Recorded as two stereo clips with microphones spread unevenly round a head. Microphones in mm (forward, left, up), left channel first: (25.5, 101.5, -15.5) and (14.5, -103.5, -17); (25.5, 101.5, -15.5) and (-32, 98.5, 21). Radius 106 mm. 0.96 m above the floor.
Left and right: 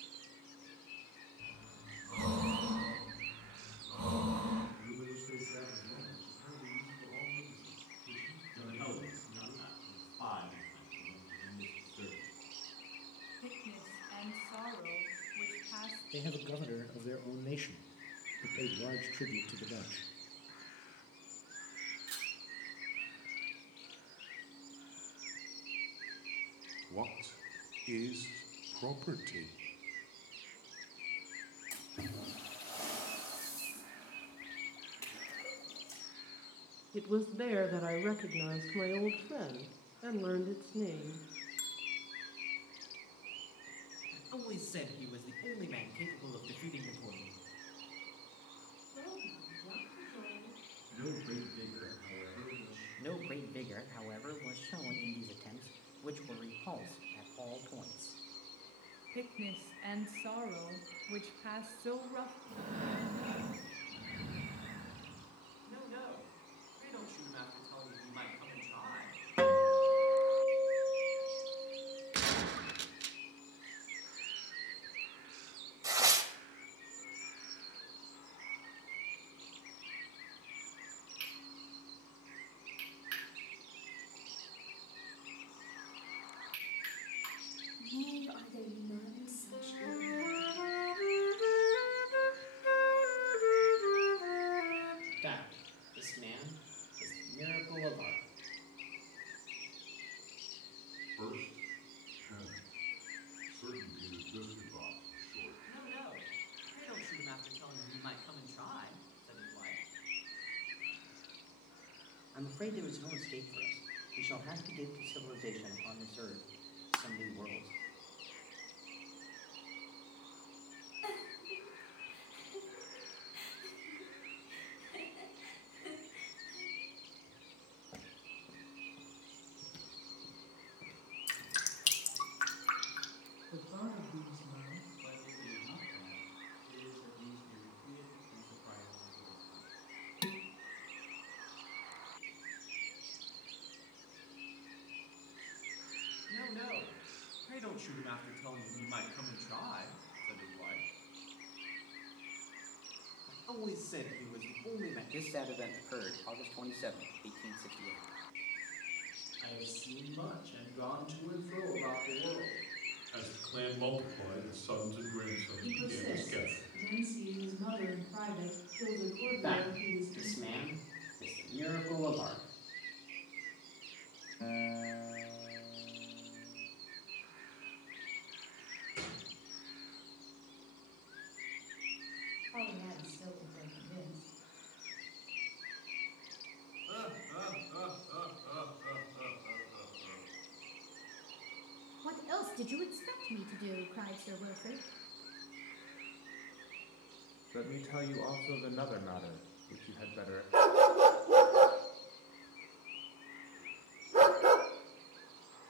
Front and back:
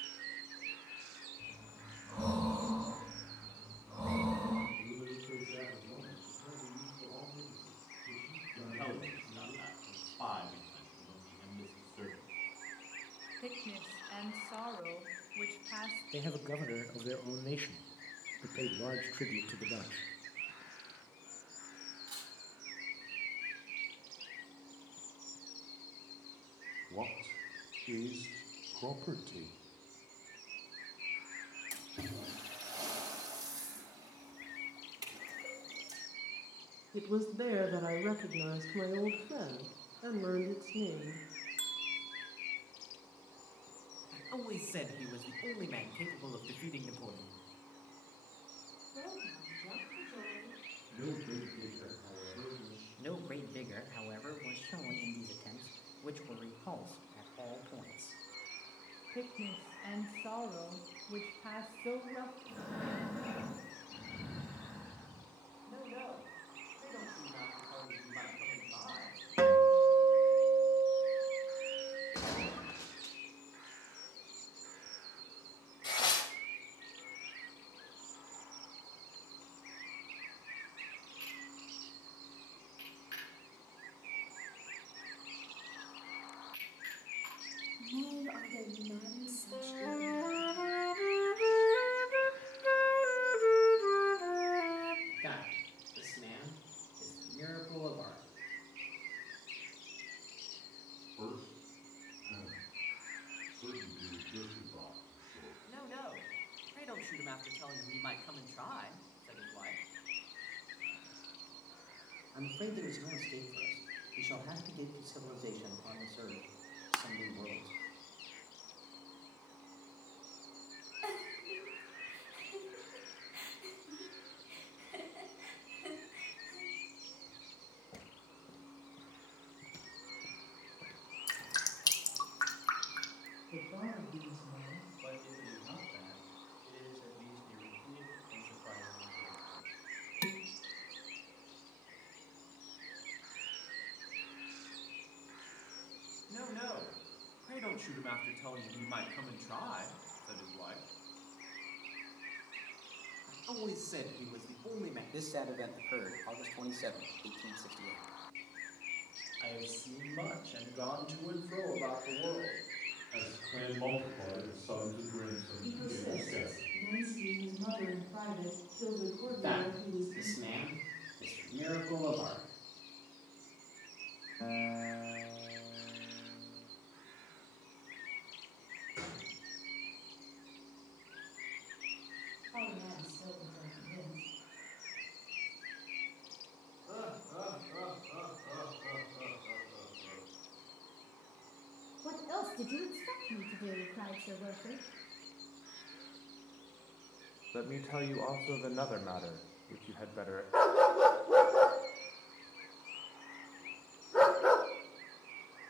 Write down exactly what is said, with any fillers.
Sickness and sorrow which pass. They have a governor of their own nation who paid large tribute to the Dutch. What is property? It was there that I recognized my old friend and learned its name. I always said he was the only man capable of defeating Napoleon. No great vigor, however, no great vigor, however, was shown in these attempts, which were repulsed at all points. Sickness and sorrow, which passed so roughly. No, no, they don't shoot out to tell you you might come and try. Why are there none such Dad, this man is a miracle of art. First, pen. Certainty is justified. No, no. They don't shoot him after telling him he might come and try, said his wife. I'm afraid there is no escape for us. We shall have to get to civilization on this earth, some new world. No, pray don't shoot him after telling him you might come and try, said his wife. I always said he was the only man. This sad event occurred August twenty-seventh, eighteen sixty-eight. I have seen much and gone to and fro about the world. As the clan multiplied, sons and grandsons became scattered. One seeing his mother in private killed a courtier who was this man is the miracle of art. What did you expect me to do? Cried Sir Wilfrid. Let me tell you also of another matter, which you had better...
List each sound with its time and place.
1.4 s breathing: 100° right, 5.5 m
4.7 s a man speaking: 115° right, 4.5 m
8.6 s a man speaking: 90° left, 7 m
13.4 s a woman speaking: 95° left, 1.6 m
16.1 s a man speaking: 35° left, 0.7 m
22.1 s a camera shutter: 140° right, 7 m
26.9 s a man speaking: 140° right, 0.6 m
31.7 s a splash: 165° left, 4.5 m
36.9 s a woman speaking: 165° right, 0.7 m
41.6 s a bell: 75° left, 2 m
44.1 s a man speaking: 55° left, 1.3 m
48.9 s a woman speaking: 100° left, 7.5 m
50.9 s a man speaking: 120° right, 7 m
53.0 s a man speaking: 5° left, 1.2 m
59.1 s a woman speaking: 55° right, 1.0 m
62.5 s breathing: 45° right, 1.1 m
65.7 s a man speaking: 90° right, 3 m
69.4 s a guitar: 175° right, 0.8 m
72.1 s a gunshot: 55° right, 0.6 m
75.8 s tearing paper: 20° right, 1.1 m
81.2 s cutlery clinking: 110° right, 6.5 m
87.8 s a woman speaking: 125° left, 2.5 m
89.5 s a flute: 95° left, 0.7 m
95.1 s a man speaking: 45° right, 1.6 m
101.2 s a man speaking: 110° right, 6 m
105.7 s a man speaking: 60° left, 1.7 m
112.3 s a man speaking: straight behind, 1.6 m
116.9 s crushing: 165° left, 0.6 m
121.0 s a giggle: 120° left, 4 m
127.9 s footsteps: 5° left, 2.5 m; by 132.1 s 95° left, 3.5 m
131.3 s dripping: 30° left, 1.3 m
133.5 s a woman speaking: 130° right, 1.5 m
135.0 s a man speaking: 100° left, 5 m
140.2 s dishes clattering: 15° left, 0.5 m
146.3 s a man speaking: 50° left, 2 m
153.3 s a man speaking: 160° left, 1.7 m
155.1 s a man speaking: 170° left, 1.0 m
159.4 s a man speaking: 110° left, 5 m
163.1 s a man speaking: 90° right, 3.5 m
165.6 s a woman speaking: 165° right, 6.5 m
169.3 s a man speaking: 170° left, 2.0 m
174.4 s a guitar: 40° left, 1.4 m
179.0 s a gunshot: 150° right, 1.4 m
182.5 s a woman speaking: 170° right, 6 m
186.9 s laughter: 95° right, 3.5 m
192.0 s a woman speaking: 55° right, 1.0 m
197.5 s a man speaking: 55° left, 0.9 m
200.5 s a dog barking: 125° right, 0.7 m